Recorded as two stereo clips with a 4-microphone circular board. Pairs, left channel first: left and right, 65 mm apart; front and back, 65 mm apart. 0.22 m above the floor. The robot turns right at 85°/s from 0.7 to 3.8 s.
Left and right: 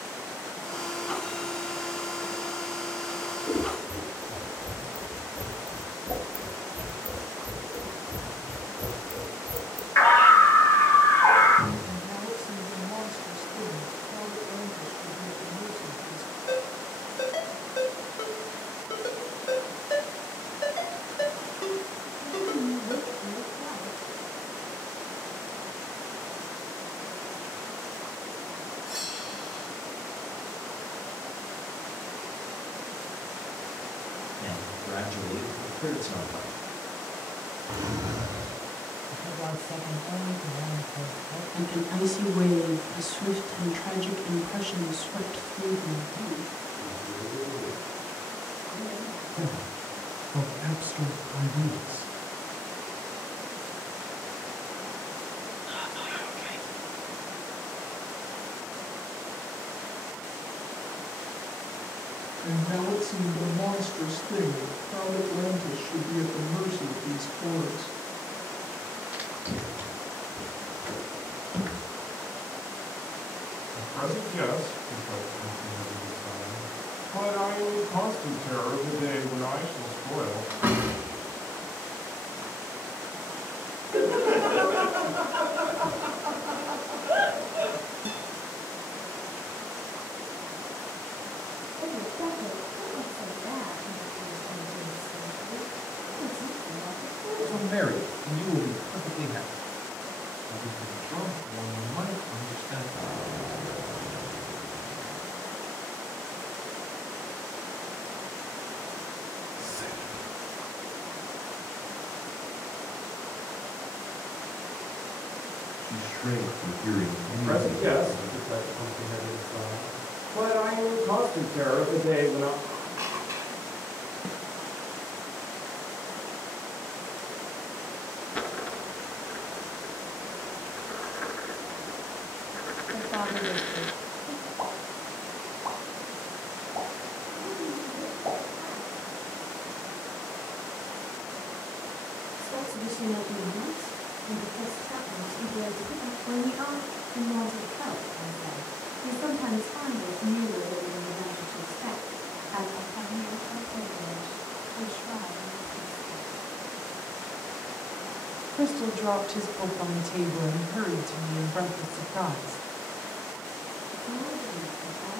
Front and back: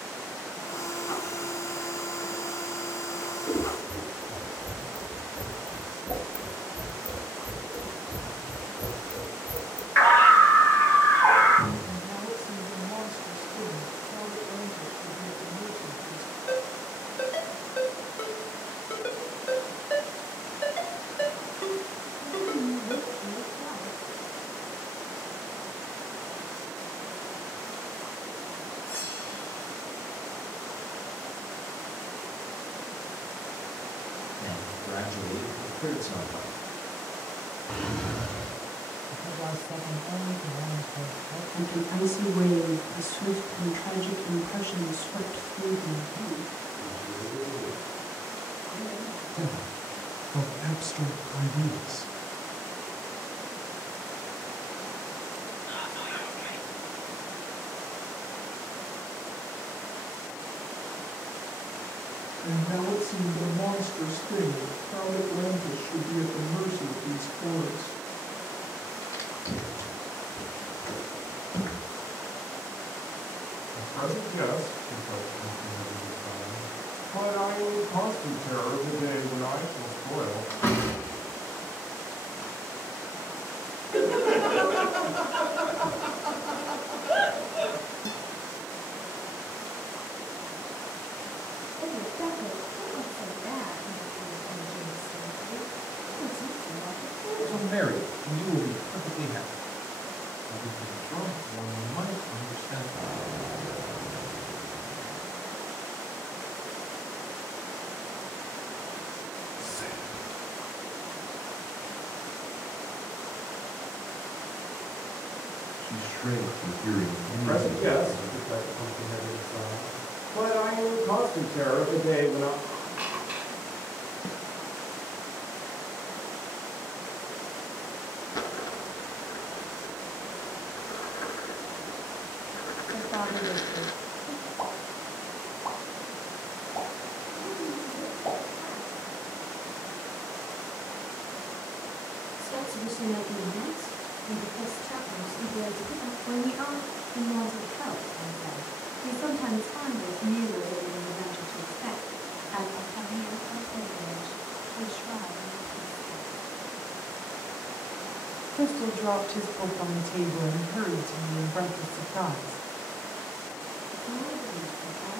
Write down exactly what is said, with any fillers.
Gradually, it cleared itself up. And an icy wave, a swift and tragic impression swept through him. Of abstract ideas. No, you're okay. And now it seemed a monstrous thing that proud Atlantis should be at the mercy of these forests. I present yes, because but I am in constant terror of the day when I shall spoil. Marry, and you will be perfectly happy. Everything is wrong, one might understand that. She shrank from hearing present, yes, because something had been said. But I am in constant terror of the day when I... Straks wisselen op uw hand en de testtrappers ideas to pick up when we are in want of help, I say. We sometimes find it nearer than we imagine to expect, as a family of our privilege to a shrine of peace. Crystal dropped his book on the table and hurried to me in breathless surprise.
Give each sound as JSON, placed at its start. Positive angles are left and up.
{"t": 3.5, "sound": "scissors", "azimuth_deg": -20, "distance_m": 0.6}
{"t": 9.9, "sound": "a scream", "azimuth_deg": 60, "distance_m": 2.5}
{"t": 11.8, "sound": "a woman speaking", "azimuth_deg": -155, "distance_m": 1.2}
{"t": 16.5, "sound": "a ringtone", "azimuth_deg": 65, "distance_m": 1.1}
{"t": 22.2, "sound": "a woman speaking", "azimuth_deg": 15, "distance_m": 2.5}
{"t": 28.9, "sound": "a bell", "azimuth_deg": -10, "distance_m": 1.3}
{"t": 34.4, "sound": "a man speaking", "azimuth_deg": 35, "distance_m": 2.5}
{"t": 37.7, "sound": "a drawer", "azimuth_deg": -75, "distance_m": 0.8}
{"t": 39.1, "sound": "a man speaking", "azimuth_deg": 145, "distance_m": 1.0}
{"t": 41.5, "sound": "a woman speaking", "azimuth_deg": 10, "distance_m": 1.6}
{"t": 46.1, "sound": "a man speaking", "azimuth_deg": 75, "distance_m": 1.9}
{"t": 49.3, "sound": "a man speaking", "azimuth_deg": -75, "distance_m": 1.0}
{"t": 55.7, "sound": "whispering", "azimuth_deg": -10, "distance_m": 1.0}
{"t": 62.4, "sound": "a woman speaking", "azimuth_deg": 15, "distance_m": 1.1}
{"t": 69.0, "sound": "a crack", "azimuth_deg": -30, "distance_m": 3.5}
{"t": 73.8, "sound": "a man speaking", "azimuth_deg": 20, "distance_m": 1.8}
{"t": 80.5, "sound": "a door slam", "azimuth_deg": -40, "distance_m": 2.0}
{"t": 83.9, "sound": "laughter", "azimuth_deg": -90, "distance_m": 1.7}
{"t": 88.0, "sound": "a guitar", "azimuth_deg": -30, "distance_m": 0.8}
{"t": 91.8, "sound": "a woman speaking", "azimuth_deg": -90, "distance_m": 2.0}
{"t": 97.5, "sound": "a man speaking", "azimuth_deg": 35, "distance_m": 0.9}
{"t": 100.5, "sound": "a man speaking", "azimuth_deg": -25, "distance_m": 2.5}
{"t": 103.0, "sound": "an explosion", "azimuth_deg": 125, "distance_m": 1.0}
{"t": 109.6, "sound": "whispering", "azimuth_deg": -90, "distance_m": 1.7}
{"t": 115.8, "sound": "a man speaking", "azimuth_deg": 50, "distance_m": 2.5}
{"t": 117.3, "sound": "a man speaking", "azimuth_deg": -40, "distance_m": 2.5}
{"t": 122.6, "sound": "a squeak", "azimuth_deg": -115, "distance_m": 0.9}
{"t": 124.2, "sound": "a snare drum", "azimuth_deg": -5, "distance_m": 0.5}
{"t": 128.3, "sound": "a dropped coin", "azimuth_deg": 20, "distance_m": 0.5}
{"t": 132.9, "sound": "a woman speaking", "azimuth_deg": -20, "distance_m": 1.0}
{"t": 134.6, "sound": "a pop", "azimuth_deg": -50, "distance_m": 3.5}
{"t": 137.3, "sound": "a woman speaking", "azimuth_deg": -30, "distance_m": 4.0}
{"t": 142.4, "sound": "a woman speaking", "azimuth_deg": -90, "distance_m": 1.5}
{"t": 146.3, "sound": "a woman speaking", "azimuth_deg": -75, "distance_m": 2.0}
{"t": 152.7, "sound": "a woman speaking", "azimuth_deg": 90, "distance_m": 1.6}
{"t": 158.6, "sound": "a woman speaking", "azimuth_deg": -15, "distance_m": 1.0}
{"t": 163.9, "sound": "a woman speaking", "azimuth_deg": -40, "distance_m": 2.0}